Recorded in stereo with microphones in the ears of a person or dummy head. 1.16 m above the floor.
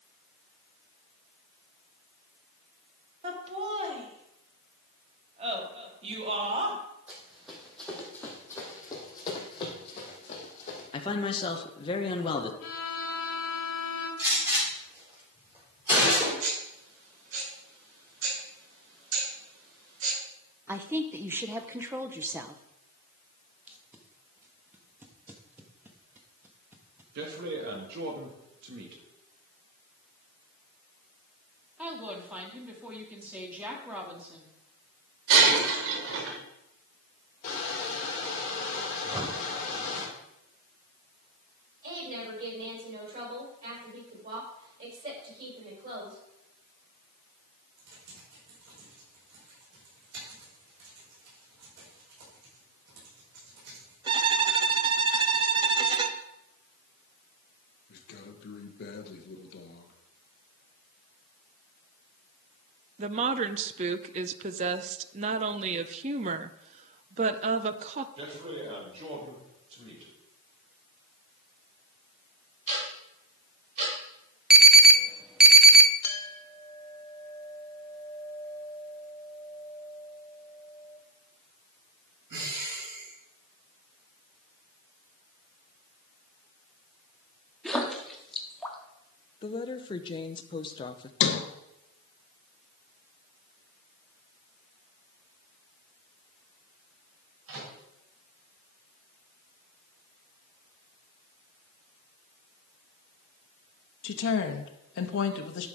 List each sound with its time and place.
3.2 s laughter: 30° right (ahead or behind), 2.0 m
7.1 s running footsteps: 5° right (ahead or behind), 3.5 m; by 10.8 s 40° left (ahead or behind), 4 m
10.9 s a man speaking: 25° left (ahead or behind), 1.1 m
12.6 s a violin: 55° left (ahead or behind), 3.5 m
14.2 s a gunshot: 5° right (ahead or behind), 4 m
16.4 s ticking: 85° right, 6.5 m
20.7 s a woman speaking: 15° right (ahead or behind), 0.7 m
23.7 s tape being pulled: 5° right (ahead or behind), 1.1 m
27.1 s a man speaking: 55° right (ahead or behind), 1.5 m
31.8 s a woman speaking: 5° right (ahead or behind), 1.7 m
35.3 s breaking glass: 65° right (ahead or behind), 1.8 m
37.4 s crushing: 40° left (ahead or behind), 3.5 m
39.0 s a whoosh: 20° right (ahead or behind), 1.4 m
41.8 s a woman speaking: 50° right (ahead or behind), 4.5 m
47.8 s typing on a keyboard: 75° right (ahead or behind), 5 m
54.1 s a violin: 25° right (ahead or behind), 0.6 m
57.9 s a man speaking: 50° left (ahead or behind), 1.5 m
63.0 s a woman speaking: 35° right (ahead or behind), 0.5 m
68.2 s a man speaking: 30° right (ahead or behind), 3.5 m
72.7 s ticking: 35° right (ahead or behind), 4 m
74.5 s an alarm: 5° right (ahead or behind), 0.6 m
76.0 s a clink: 15° left (ahead or behind), 0.8 m
82.3 s breathing: 60° right (ahead or behind), 4 m
87.7 s a splash: 5° left (ahead or behind), 1.3 m
89.4 s a woman speaking: 25° left (ahead or behind), 0.6 m
91.2 s a sliding door: 60° left (ahead or behind), 1.0 m
97.5 s a microwave: 85° right, 6 m
104.0 s a woman speaking: 70° left (ahead or behind), 1.0 m